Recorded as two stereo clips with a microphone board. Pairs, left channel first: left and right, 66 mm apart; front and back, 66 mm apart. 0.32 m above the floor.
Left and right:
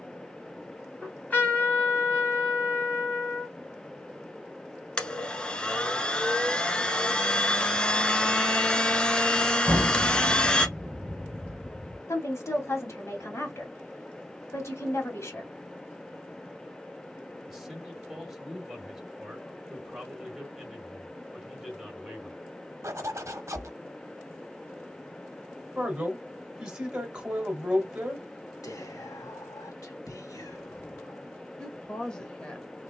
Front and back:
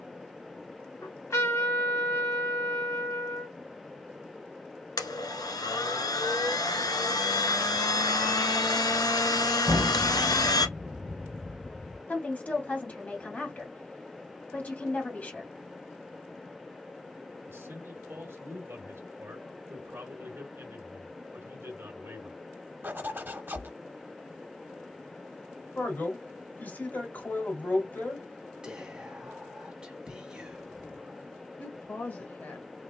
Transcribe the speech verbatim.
Something still pleasanter may come after, but you can never be sure. Cindy Falls move on his part would probably have ended him, but he did not waver. Fargo, you see that coil of rope there? Dare to be you. You pause it, man.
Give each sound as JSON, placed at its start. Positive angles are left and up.
{"t": 1.0, "sound": "a trumpet", "azimuth_deg": 30, "distance_m": 2.0}
{"t": 5.0, "sound": "a blender", "azimuth_deg": 15, "distance_m": 0.9}
{"t": 9.7, "sound": "an explosion", "azimuth_deg": -130, "distance_m": 1.0}
{"t": 12.1, "sound": "a woman speaking", "azimuth_deg": 60, "distance_m": 1.9}
{"t": 17.5, "sound": "a man speaking", "azimuth_deg": -170, "distance_m": 1.5}
{"t": 22.8, "sound": "a zipper", "azimuth_deg": -120, "distance_m": 0.6}
{"t": 25.8, "sound": "a man speaking", "azimuth_deg": -30, "distance_m": 1.7}
{"t": 28.6, "sound": "whispering", "azimuth_deg": 105, "distance_m": 2.0}
{"t": 31.6, "sound": "a woman speaking", "azimuth_deg": 30, "distance_m": 0.9}